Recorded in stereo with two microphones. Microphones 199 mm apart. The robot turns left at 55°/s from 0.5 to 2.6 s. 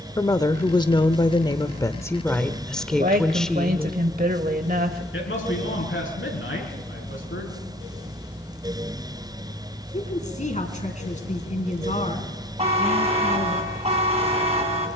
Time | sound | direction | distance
0.2 | a woman speaking | 20° left (ahead or behind) | 0.9 m
2.9 | a woman speaking | 45° right (ahead or behind) | 1.2 m
5.1 | a man speaking | 70° left (ahead or behind) | 6 m
9.9 | a woman speaking | 35° left (ahead or behind) | 3 m
12.6 | a buzzer | 30° right (ahead or behind) | 2.5 m